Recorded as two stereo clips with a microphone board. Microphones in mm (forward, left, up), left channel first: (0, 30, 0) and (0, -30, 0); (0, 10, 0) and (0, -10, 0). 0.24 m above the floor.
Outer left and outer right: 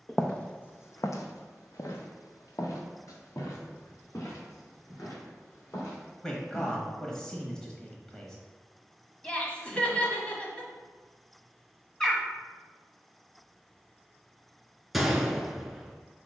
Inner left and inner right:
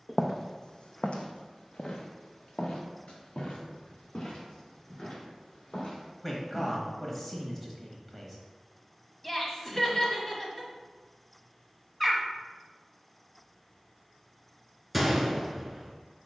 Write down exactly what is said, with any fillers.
Wait, God, what a scene is just taking place. Yes!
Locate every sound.
0.1 s footsteps: 5° left (ahead or behind), 0.6 m; by 6.7 s 55° left (ahead or behind), 3.5 m
6.2 s a man speaking: 10° left (ahead or behind), 1.0 m
9.2 s laughter: 20° left (ahead or behind), 1.3 m
12.0 s a bird: 10° left (ahead or behind), 0.6 m
14.9 s a gunshot: centre (ahead or behind), 0.6 m